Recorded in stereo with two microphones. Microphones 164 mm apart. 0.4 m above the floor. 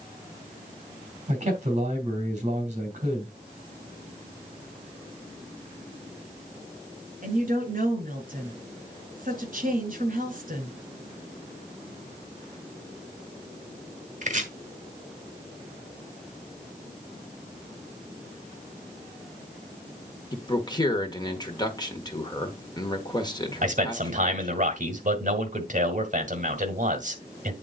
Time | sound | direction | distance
1.3 | a man speaking | 45° right (ahead or behind) | 3.5 m
7.2 | a woman speaking | 55° right (ahead or behind) | 3 m
14.2 | chopping | 45° right (ahead or behind) | 1.5 m
20.3 | a man speaking | 25° left (ahead or behind) | 1.4 m
23.6 | a man speaking | 50° right (ahead or behind) | 1.8 m